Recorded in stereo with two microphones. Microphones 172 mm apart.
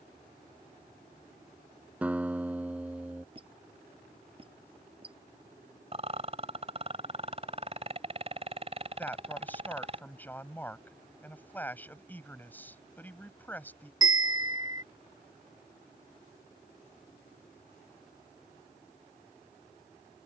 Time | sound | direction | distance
2.0 | a guitar | 10° right (ahead or behind) | ?
3.4 | a squeak | 35° right (ahead or behind) | ?
5.9 | a rattle | 40° right (ahead or behind) | ?
9.0 | a man speaking | 10° left (ahead or behind) | ?
14.0 | a bell | 25° right (ahead or behind) | ?